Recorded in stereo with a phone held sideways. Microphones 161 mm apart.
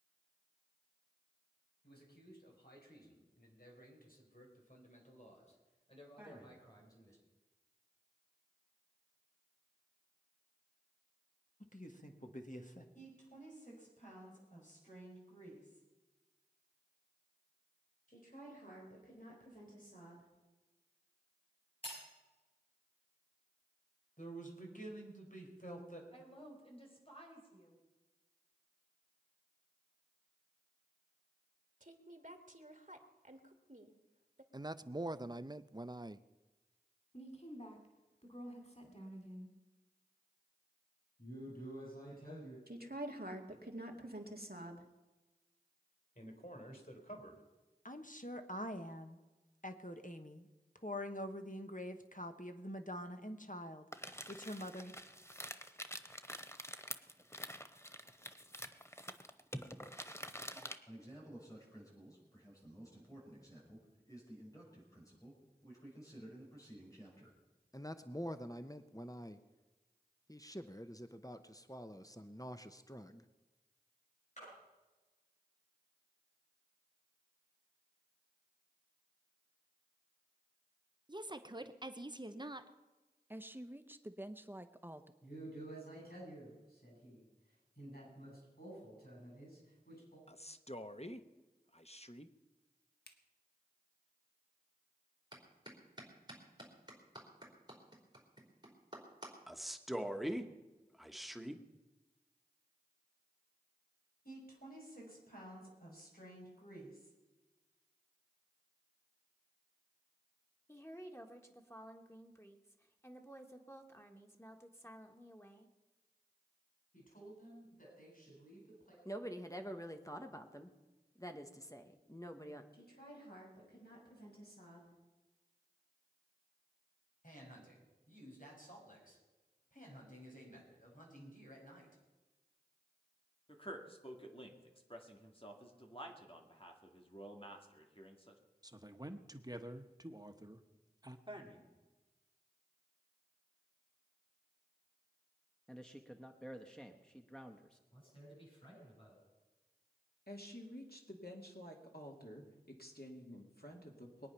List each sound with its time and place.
1.8 s a man speaking: 85° left, 5 m; by 7.2 s 20° left (ahead or behind), 3.5 m
6.2 s a man speaking: 10° right (ahead or behind), 6.5 m
11.6 s a man speaking: 50° left (ahead or behind), 1.5 m
12.9 s a woman speaking: 50° left (ahead or behind), 6.5 m
18.1 s a woman speaking: 55° left (ahead or behind), 3.5 m
21.8 s breaking glass: 35° left (ahead or behind), 7 m
24.2 s a man speaking: 55° left (ahead or behind), 4 m
26.1 s a woman speaking: 35° left (ahead or behind), 4 m
31.8 s a woman speaking: 55° right (ahead or behind), 1.4 m
34.5 s a man speaking: 25° right (ahead or behind), 0.5 m
37.1 s a woman speaking: 45° left (ahead or behind), 2.5 m
41.2 s a man speaking: 65° left (ahead or behind), 7 m
42.7 s a woman speaking: 70° right (ahead or behind), 2 m
46.1 s a man speaking: 65° left (ahead or behind), 4 m
47.9 s a woman speaking: 55° left (ahead or behind), 1.1 m
53.9 s crumpling: 15° left (ahead or behind), 0.8 m
60.9 s a man speaking: 20° left (ahead or behind), 6 m
67.7 s a man speaking: 20° left (ahead or behind), 0.6 m
74.4 s a splash: 50° left (ahead or behind), 9 m
81.1 s a woman speaking: 25° right (ahead or behind), 0.7 m
83.3 s a woman speaking: 10° right (ahead or behind), 0.8 m
85.2 s a man speaking: 75° left (ahead or behind), 10 m
90.3 s a man speaking: 40° left (ahead or behind), 0.9 m
93.1 s a finger snap: 75° left (ahead or behind), 1.3 m
95.3 s a clap: 25° right (ahead or behind), 3.5 m
99.5 s a man speaking: centre (ahead or behind), 1.1 m
104.2 s a woman speaking: 65° left (ahead or behind), 6 m
110.7 s a woman speaking: 15° left (ahead or behind), 1.3 m
116.9 s a woman speaking: 60° left (ahead or behind), 4 m
119.0 s a woman speaking: 20° left (ahead or behind), 1.2 m
122.7 s a woman speaking: 75° left (ahead or behind), 6 m
127.2 s a man speaking: 55° left (ahead or behind), 5 m
133.5 s a man speaking: 35° left (ahead or behind), 2 m
138.6 s a man speaking: 25° right (ahead or behind), 1.0 m
141.3 s a man speaking: 30° right (ahead or behind), 2.5 m
145.7 s a man speaking: 5° left (ahead or behind), 0.9 m
147.9 s a man speaking: 35° left (ahead or behind), 8.5 m
150.3 s a woman speaking: 75° left (ahead or behind), 2.5 m